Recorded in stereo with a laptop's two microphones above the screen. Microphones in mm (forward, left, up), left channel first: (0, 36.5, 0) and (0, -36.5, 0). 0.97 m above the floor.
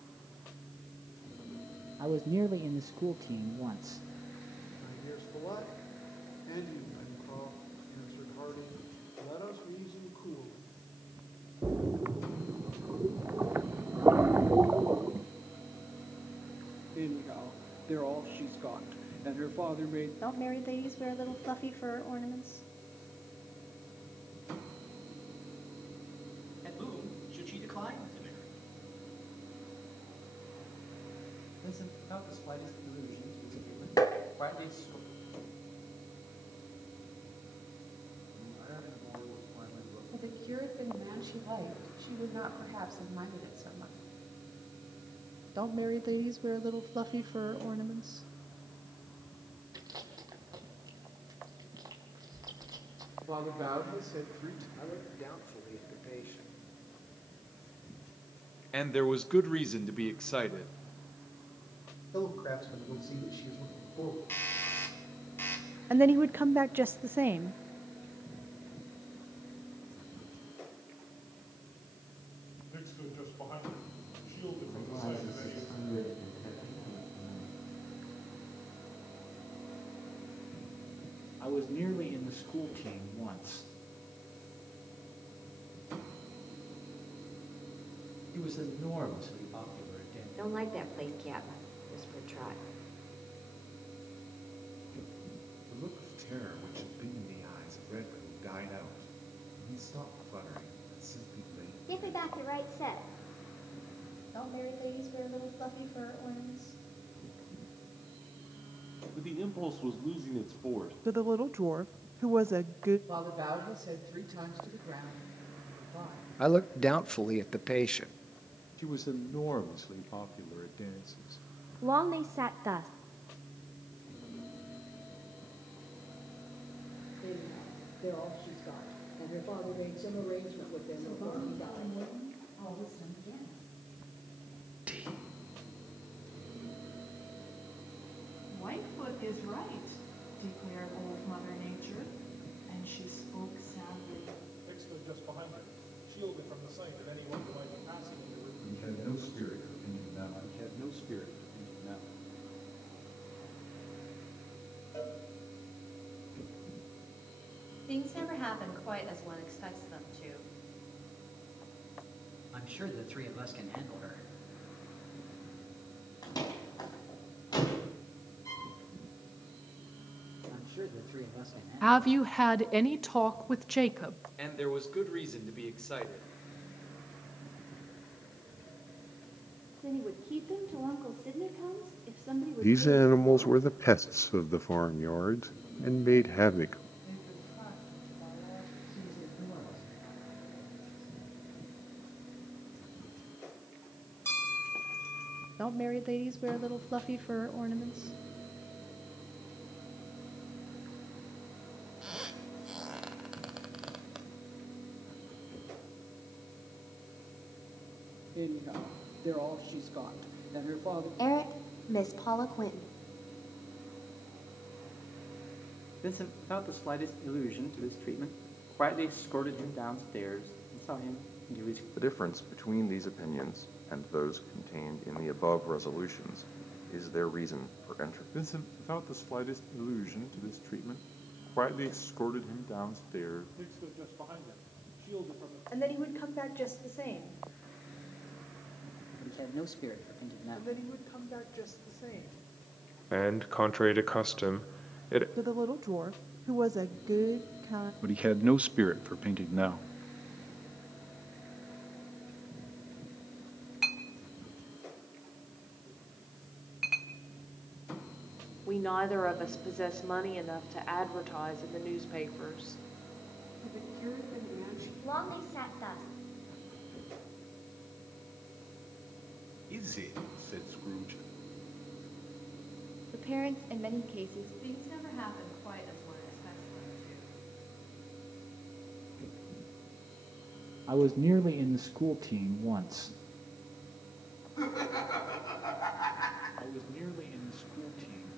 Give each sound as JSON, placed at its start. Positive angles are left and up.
{"t": 2.0, "sound": "a man speaking", "side_deg": -60, "distance_m": 0.7}
{"t": 4.8, "sound": "a man speaking", "side_deg": 80, "distance_m": 3.5}
{"t": 11.6, "sound": "a splash", "side_deg": -35, "distance_m": 0.6}
{"t": 16.9, "sound": "a woman speaking", "side_deg": -30, "distance_m": 2.0}
{"t": 20.2, "sound": "a woman speaking", "side_deg": 35, "distance_m": 2.5}
{"t": 26.6, "sound": "a man speaking", "side_deg": 5, "distance_m": 9.5}
{"t": 31.6, "sound": "a man speaking", "side_deg": 70, "distance_m": 4.5}
{"t": 34.0, "sound": "tapping", "side_deg": 60, "distance_m": 2.5}
{"t": 38.3, "sound": "a man speaking", "side_deg": -85, "distance_m": 5.5}
{"t": 40.1, "sound": "a woman speaking", "side_deg": -85, "distance_m": 5.0}
{"t": 45.5, "sound": "a woman speaking", "side_deg": -80, "distance_m": 1.2}
{"t": 49.7, "sound": "chewing", "side_deg": -70, "distance_m": 3.5}
{"t": 53.3, "sound": "a woman speaking", "side_deg": -70, "distance_m": 3.0}
{"t": 54.8, "sound": "a man speaking", "side_deg": 30, "distance_m": 3.5}
{"t": 58.7, "sound": "a man speaking", "side_deg": 10, "distance_m": 1.0}
{"t": 62.1, "sound": "a man speaking", "side_deg": 70, "distance_m": 4.0}
{"t": 64.3, "sound": "a doorbell", "side_deg": 35, "distance_m": 3.0}
{"t": 65.9, "sound": "a woman speaking", "side_deg": -30, "distance_m": 0.6}
{"t": 72.7, "sound": "a man speaking", "side_deg": 45, "distance_m": 6.0}
{"t": 74.6, "sound": "a man speaking", "side_deg": 55, "distance_m": 6.5}
{"t": 81.4, "sound": "a man speaking", "side_deg": 30, "distance_m": 2.5}
{"t": 88.3, "sound": "a man speaking", "side_deg": 10, "distance_m": 6.0}
{"t": 90.4, "sound": "a woman speaking", "side_deg": -10, "distance_m": 3.0}
{"t": 95.7, "sound": "a man speaking", "side_deg": -40, "distance_m": 4.0}
{"t": 101.9, "sound": "a woman speaking", "side_deg": 55, "distance_m": 3.5}
{"t": 104.3, "sound": "a woman speaking", "side_deg": 65, "distance_m": 5.0}
{"t": 109.2, "sound": "a man speaking", "side_deg": -5, "distance_m": 2.0}
{"t": 111.0, "sound": "a woman speaking", "side_deg": -40, "distance_m": 0.5}
{"t": 113.1, "sound": "a woman speaking", "side_deg": -85, "distance_m": 4.5}
{"t": 116.4, "sound": "a man speaking", "side_deg": 10, "distance_m": 0.5}
{"t": 118.8, "sound": "a man speaking", "side_deg": 60, "distance_m": 1.5}
{"t": 121.8, "sound": "a woman speaking", "side_deg": -50, "distance_m": 0.7}
{"t": 127.2, "sound": "a woman speaking", "side_deg": 85, "distance_m": 3.5}
{"t": 131.0, "sound": "a woman speaking", "side_deg": 70, "distance_m": 6.5}
{"t": 134.9, "sound": "whispering", "side_deg": -20, "distance_m": 1.5}
{"t": 138.5, "sound": "a woman speaking", "side_deg": 30, "distance_m": 8.0}
{"t": 144.7, "sound": "a man speaking", "side_deg": -85, "distance_m": 5.5}
{"t": 148.6, "sound": "a man speaking", "side_deg": 40, "distance_m": 6.5}
{"t": 150.4, "sound": "a man speaking", "side_deg": -10, "distance_m": 1.9}
{"t": 154.9, "sound": "a cowbell", "side_deg": 45, "distance_m": 5.0}
{"t": 157.9, "sound": "a woman speaking", "side_deg": 15, "distance_m": 7.0}
{"t": 162.5, "sound": "a man speaking", "side_deg": -15, "distance_m": 8.5}
{"t": 166.2, "sound": "a door slam", "side_deg": 85, "distance_m": 6.5}
{"t": 168.4, "sound": "a violin", "side_deg": 50, "distance_m": 8.0}
{"t": 170.5, "sound": "a man speaking", "side_deg": -80, "distance_m": 2.5}
{"t": 171.8, "sound": "a woman speaking", "side_deg": 5, "distance_m": 1.1}
{"t": 174.4, "sound": "a man speaking", "side_deg": 10, "distance_m": 4.0}
{"t": 179.8, "sound": "a woman speaking", "side_deg": -20, "distance_m": 3.5}
{"t": 182.6, "sound": "a man speaking", "side_deg": 45, "distance_m": 0.5}
{"t": 187.0, "sound": "a woman speaking", "side_deg": 70, "distance_m": 5.0}
{"t": 188.9, "sound": "a man speaking", "side_deg": 75, "distance_m": 8.0}
{"t": 194.2, "sound": "a bell", "side_deg": 40, "distance_m": 3.0}
{"t": 195.6, "sound": "a woman speaking", "side_deg": -10, "distance_m": 0.7}
{"t": 202.0, "sound": "a squeak", "side_deg": -10, "distance_m": 1.5}
{"t": 208.3, "sound": "a woman speaking", "side_deg": -70, "distance_m": 2.5}
{"t": 211.2, "sound": "a woman speaking", "side_deg": 60, "distance_m": 1.6}
{"t": 216.0, "sound": "a man speaking", "side_deg": 30, "distance_m": 2.5}
{"t": 222.0, "sound": "a man speaking", "side_deg": 45, "distance_m": 0.9}
{"t": 228.3, "sound": "a man speaking", "side_deg": 40, "distance_m": 1.2}
{"t": 233.6, "sound": "a man speaking", "side_deg": -40, "distance_m": 2.5}
{"t": 235.7, "sound": "a woman speaking", "side_deg": 35, "distance_m": 4.0}
{"t": 239.2, "sound": "a man speaking", "side_deg": 65, "distance_m": 1.6}
{"t": 240.6, "sound": "a woman speaking", "side_deg": 50, "distance_m": 3.0}
{"t": 243.1, "sound": "a man speaking", "side_deg": 5, "distance_m": 0.9}
{"t": 245.4, "sound": "a woman speaking", "side_deg": -60, "distance_m": 0.9}
{"t": 248.0, "sound": "a man speaking", "side_deg": -20, "distance_m": 0.9}
{"t": 253.8, "sound": "a clink", "side_deg": -5, "distance_m": 1.3}
{"t": 258.7, "sound": "a woman speaking", "side_deg": 10, "distance_m": 2.5}
{"t": 263.6, "sound": "a woman speaking", "side_deg": -50, "distance_m": 7.0}
{"t": 265.0, "sound": "a woman speaking", "side_deg": 50, "distance_m": 5.0}
{"t": 269.7, "sound": "a man speaking", "side_deg": -30, "distance_m": 1.8}
{"t": 273.1, "sound": "a woman speaking", "side_deg": -25, "distance_m": 1.5}
{"t": 274.6, "sound": "a woman speaking", "side_deg": 30, "distance_m": 9.0}
{"t": 280.9, "sound": "a man speaking", "side_deg": -60, "distance_m": 1.0}
{"t": 284.6, "sound": "laughter", "side_deg": 70, "distance_m": 9.0}
{"t": 286.6, "sound": "a man speaking", "side_deg": 5, "distance_m": 2.5}